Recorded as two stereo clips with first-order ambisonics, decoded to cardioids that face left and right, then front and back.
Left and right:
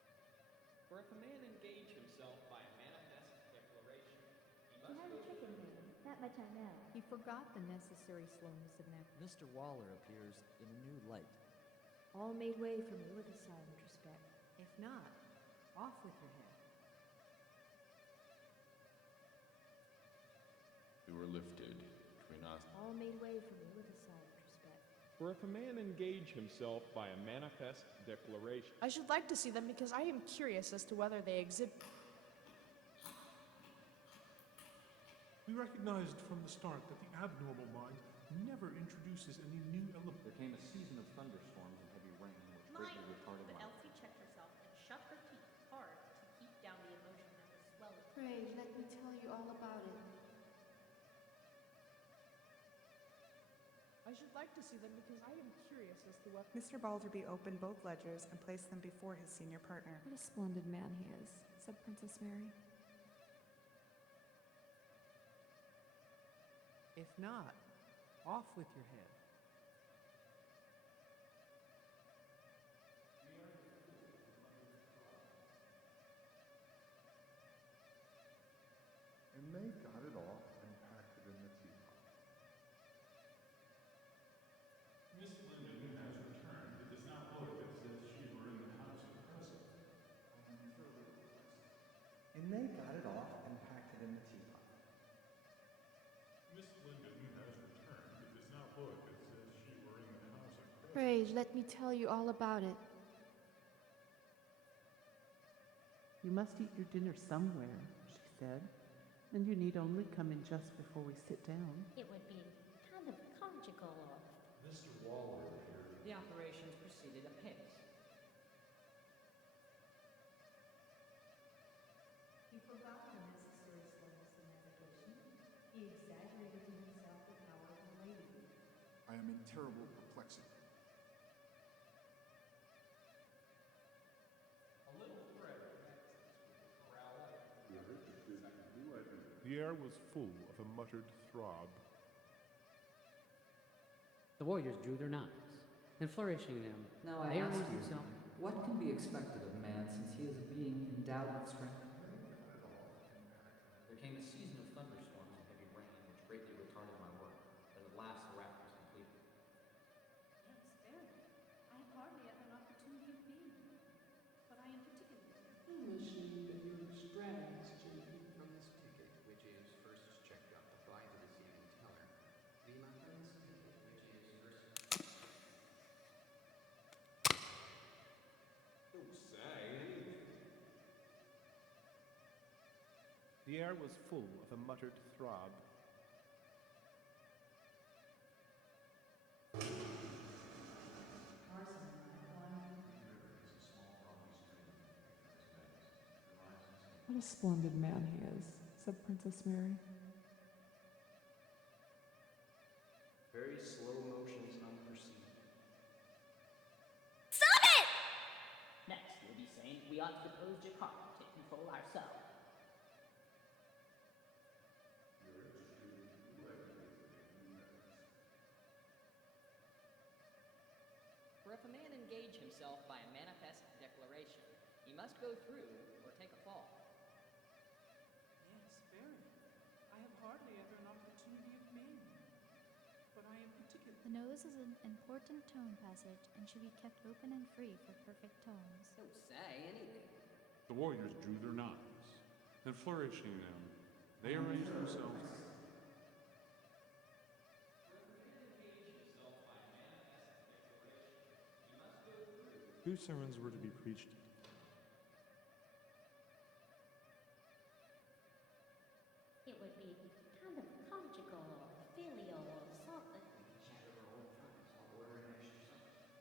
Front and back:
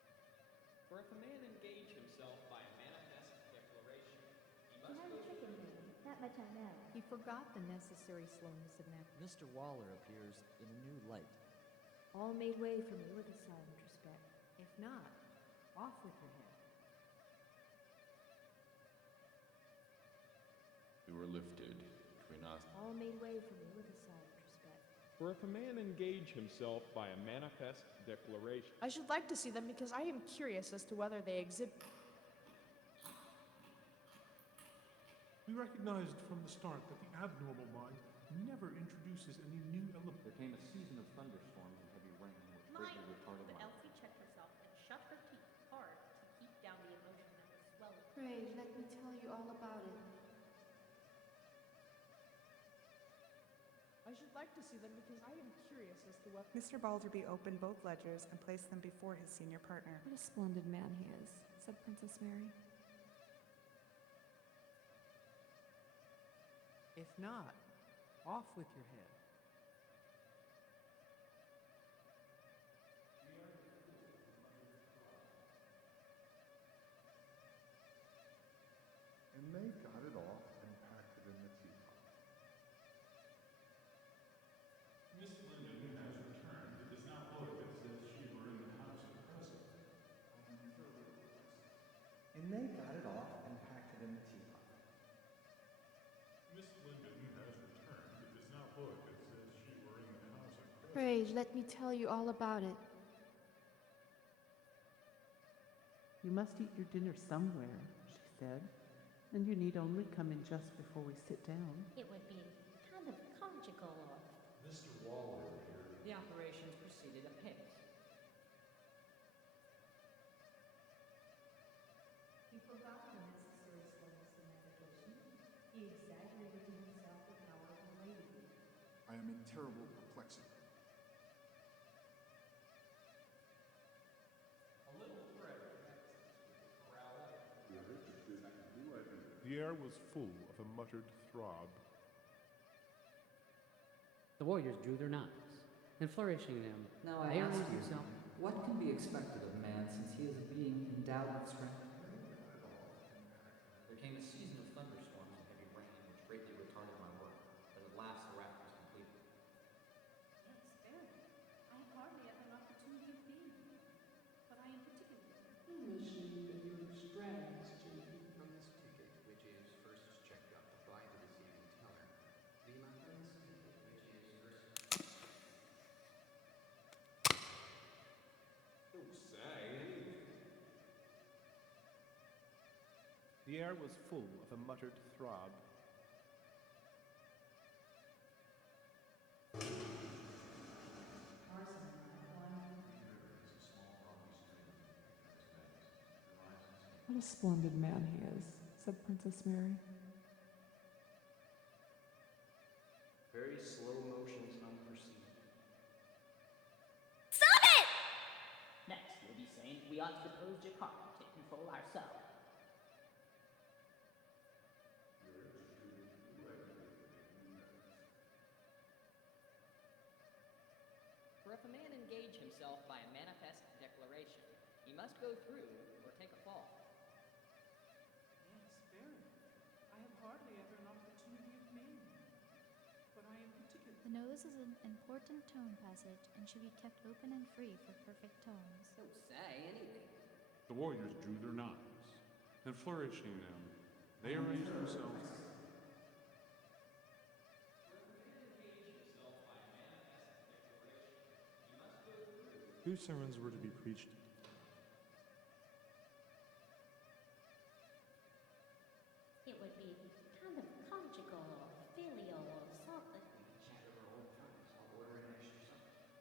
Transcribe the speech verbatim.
For if a man engage himself by a manifest declaration, he must go to the... That much I know. He forgot the necessary slowness of neck. Mister Waller appears in a new light. All made way for me with a silent respect. If not, off with your head. We were lifted between us. All made way for me with a silent respect. For if a man engage himself by a manifest declaration... I should like to see them because I am curious as to whether they exhibit... We recognized from the start that the abnormal mind never introduces any new element. There came a season of thunderstorms and heavy rain, which greatly retarded life. But Elsie checked herself and shut her teeth hard to keep down the emotion that was swelling. Pray, let me tell you all about it. I should like to see them because I am curious as to what... Mister Balderby opened both ledgers and placed them before his senior partner. What a splendid man he is, said Princess Mary. If not, off with your head. And they got it off and packed it in the teapot. Miss Linden has returned. It does not look as if she were in the house at present. And they got it off and packed it in the teapot. Miss Linden has returned. It does not look as if she were in the house at present. Pray, let me tell you all about it. You must eat your dinner somewhere, she said, and you need only come in just before we sit down. It would be kind of conjugal. Mister Waller appeared. The operations proceeded apace. He forgot the necessary slowness of navigation. He exaggerated to himself the power of a lady. I am in terrible perplexity. A little thread. The air was full of a muttered throb. The warriors drew their knives, and flourishing them, now I ask you, himself. What can be expected of man since he is a being endowed with strength? There came a season of thunderstorms and heavy rain, which greatly retarded my work, but at last the raft was completed. Yes, very. I have hardly had an opportunity of being here, but I am particularly. Who is she that you extract from this ticket, which is first checked up by the receiving teller? The Matthias ticket, which is first. Don't say anything. The air was full of a muttered throb. What a splendid man he is, said Princess Mary. Very slow motions unperceived. Stop it! Next, you'll be saying we ought to depose Jakarta to take control ourselves. For if a man engage himself by a manifest declaration, he must go through or take a fall. Yes, very. I have hardly ever an opportunity of being here, but I am particular. The nose is an important tone passage and should be kept open and free for perfect tones. Don't say anything. The warriors drew their knives, and flourishing them, they arranged themselves. Two sermons were to be preached. It would be kind of conjugal or filial or something.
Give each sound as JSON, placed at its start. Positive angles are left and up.
{"t": 0.9, "sound": "a man speaking", "azimuth_deg": -35, "distance_m": 1.8}
{"t": 4.8, "sound": "a woman speaking", "azimuth_deg": -135, "distance_m": 1.4}
{"t": 6.9, "sound": "a woman speaking", "azimuth_deg": 60, "distance_m": 0.9}
{"t": 9.2, "sound": "a man speaking", "azimuth_deg": 115, "distance_m": 0.6}
{"t": 12.1, "sound": "a woman speaking", "azimuth_deg": -5, "distance_m": 1.1}
{"t": 14.6, "sound": "a woman speaking", "azimuth_deg": -40, "distance_m": 0.9}
{"t": 21.1, "sound": "a man speaking", "azimuth_deg": 120, "distance_m": 1.4}
{"t": 22.7, "sound": "a woman speaking", "azimuth_deg": 60, "distance_m": 1.1}
{"t": 25.2, "sound": "a man speaking", "azimuth_deg": -30, "distance_m": 0.5}
{"t": 28.8, "sound": "a woman speaking", "azimuth_deg": -90, "distance_m": 0.6}
{"t": 31.8, "sound": "chewing", "azimuth_deg": 120, "distance_m": 4.5}
{"t": 35.5, "sound": "a man speaking", "azimuth_deg": -125, "distance_m": 1.2}
{"t": 40.2, "sound": "a man speaking", "azimuth_deg": -130, "distance_m": 1.2}
{"t": 42.7, "sound": "a woman speaking", "azimuth_deg": -165, "distance_m": 2.0}
{"t": 48.2, "sound": "a woman speaking", "azimuth_deg": 90, "distance_m": 2.0}
{"t": 54.0, "sound": "a woman speaking", "azimuth_deg": -80, "distance_m": 0.7}
{"t": 56.5, "sound": "a woman speaking", "azimuth_deg": -175, "distance_m": 0.8}
{"t": 60.0, "sound": "a woman speaking", "azimuth_deg": 180, "distance_m": 0.5}
{"t": 67.0, "sound": "a woman speaking", "azimuth_deg": -70, "distance_m": 0.5}
{"t": 73.2, "sound": "a man speaking", "azimuth_deg": 5, "distance_m": 9.0}
{"t": 79.3, "sound": "a man speaking", "azimuth_deg": -170, "distance_m": 1.1}
{"t": 85.1, "sound": "a man speaking", "azimuth_deg": -145, "distance_m": 9.0}
{"t": 90.3, "sound": "a man speaking", "azimuth_deg": -55, "distance_m": 4.0}
{"t": 92.3, "sound": "a man speaking", "azimuth_deg": -115, "distance_m": 1.7}
{"t": 96.5, "sound": "a man speaking", "azimuth_deg": 45, "distance_m": 4.0}
{"t": 101.0, "sound": "a woman speaking", "azimuth_deg": -55, "distance_m": 0.5}
{"t": 106.2, "sound": "a woman speaking", "azimuth_deg": -45, "distance_m": 0.6}
{"t": 112.0, "sound": "a woman speaking", "azimuth_deg": 120, "distance_m": 1.8}
{"t": 114.6, "sound": "a man speaking", "azimuth_deg": -100, "distance_m": 4.5}
{"t": 116.0, "sound": "a man speaking", "azimuth_deg": -155, "distance_m": 1.7}
{"t": 122.5, "sound": "a woman speaking", "azimuth_deg": 130, "distance_m": 6.0}
{"t": 129.1, "sound": "a man speaking", "azimuth_deg": -105, "distance_m": 1.4}
{"t": 134.9, "sound": "a woman speaking", "azimuth_deg": 105, "distance_m": 5.5}
{"t": 137.7, "sound": "a man speaking", "azimuth_deg": -135, "distance_m": 2.0}
{"t": 139.4, "sound": "a man speaking", "azimuth_deg": -60, "distance_m": 0.6}
{"t": 144.4, "sound": "a man speaking", "azimuth_deg": 170, "distance_m": 0.6}
{"t": 147.0, "sound": "a man speaking", "azimuth_deg": -175, "distance_m": 2.0}
{"t": 151.8, "sound": "a man speaking", "azimuth_deg": -110, "distance_m": 7.5}
{"t": 153.9, "sound": "a man speaking", "azimuth_deg": 160, "distance_m": 4.0}
{"t": 160.4, "sound": "a woman speaking", "azimuth_deg": 165, "distance_m": 3.0}
{"t": 165.7, "sound": "a woman speaking", "azimuth_deg": -105, "distance_m": 3.5}
{"t": 168.4, "sound": "a man speaking", "azimuth_deg": -130, "distance_m": 3.0}
{"t": 173.0, "sound": "a man speaking", "azimuth_deg": -85, "distance_m": 7.5}
{"t": 174.8, "sound": "tape being pulled", "azimuth_deg": 45, "distance_m": 0.6}
{"t": 178.9, "sound": "a man speaking", "azimuth_deg": 65, "distance_m": 3.5}
{"t": 183.5, "sound": "a man speaking", "azimuth_deg": -120, "distance_m": 0.8}
{"t": 189.5, "sound": "a drill", "azimuth_deg": -75, "distance_m": 3.5}
{"t": 191.4, "sound": "a woman speaking", "azimuth_deg": -145, "distance_m": 6.5}
{"t": 192.8, "sound": "a man speaking", "azimuth_deg": 0, "distance_m": 8.5}
{"t": 197.1, "sound": "a woman speaking", "azimuth_deg": 40, "distance_m": 0.6}
{"t": 203.3, "sound": "a man speaking", "azimuth_deg": 40, "distance_m": 3.0}
{"t": 207.3, "sound": "a shout", "azimuth_deg": 20, "distance_m": 0.9}
{"t": 208.9, "sound": "a man speaking", "azimuth_deg": 65, "distance_m": 1.2}
{"t": 215.2, "sound": "a man speaking", "azimuth_deg": -35, "distance_m": 7.5}
{"t": 221.4, "sound": "a man speaking", "azimuth_deg": -15, "distance_m": 1.7}
{"t": 228.4, "sound": "a woman speaking", "azimuth_deg": -90, "distance_m": 2.0}
{"t": 234.0, "sound": "a woman speaking", "azimuth_deg": -140, "distance_m": 0.5}
{"t": 239.0, "sound": "a man speaking", "azimuth_deg": 145, "distance_m": 1.7}
{"t": 240.7, "sound": "a man speaking", "azimuth_deg": -105, "distance_m": 1.1}
{"t": 244.2, "sound": "a man speaking", "azimuth_deg": -40, "distance_m": 9.0}
{"t": 247.9, "sound": "a man speaking", "azimuth_deg": -60, "distance_m": 10.0}
{"t": 252.8, "sound": "a man speaking", "azimuth_deg": 135, "distance_m": 0.9}
{"t": 254.4, "sound": "a microwave", "azimuth_deg": -160, "distance_m": 3.0}
{"t": 259.5, "sound": "a woman speaking", "azimuth_deg": 15, "distance_m": 2.5}
{"t": 263.3, "sound": "a man speaking", "azimuth_deg": -175, "distance_m": 4.0}